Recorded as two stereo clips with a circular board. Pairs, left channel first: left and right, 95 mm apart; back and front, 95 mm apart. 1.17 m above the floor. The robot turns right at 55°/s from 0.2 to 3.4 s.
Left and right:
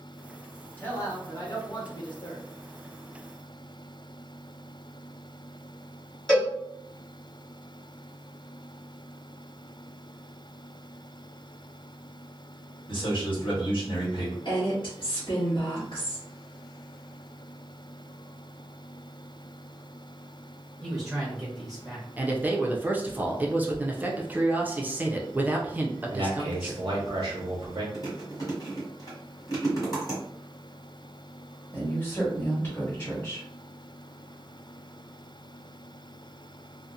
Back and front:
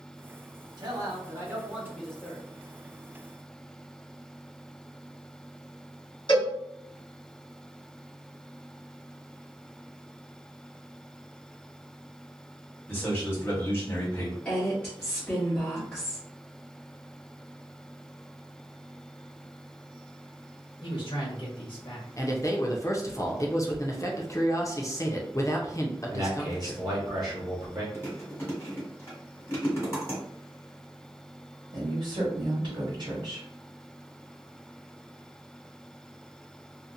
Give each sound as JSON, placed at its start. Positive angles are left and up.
{"t": 0.8, "sound": "a man speaking", "azimuth_deg": 25, "distance_m": 0.9}
{"t": 6.3, "sound": "a cowbell", "azimuth_deg": 175, "distance_m": 1.4}
{"t": 12.9, "sound": "a man speaking", "azimuth_deg": 115, "distance_m": 1.3}
{"t": 14.4, "sound": "a woman speaking", "azimuth_deg": 115, "distance_m": 1.0}
{"t": 20.8, "sound": "a man speaking", "azimuth_deg": 180, "distance_m": 0.8}
{"t": 22.2, "sound": "a man speaking", "azimuth_deg": -150, "distance_m": 0.5}
{"t": 26.1, "sound": "a man speaking", "azimuth_deg": -45, "distance_m": 0.7}
{"t": 27.9, "sound": "chewing", "azimuth_deg": 125, "distance_m": 1.5}
{"t": 31.7, "sound": "a woman speaking", "azimuth_deg": 25, "distance_m": 1.4}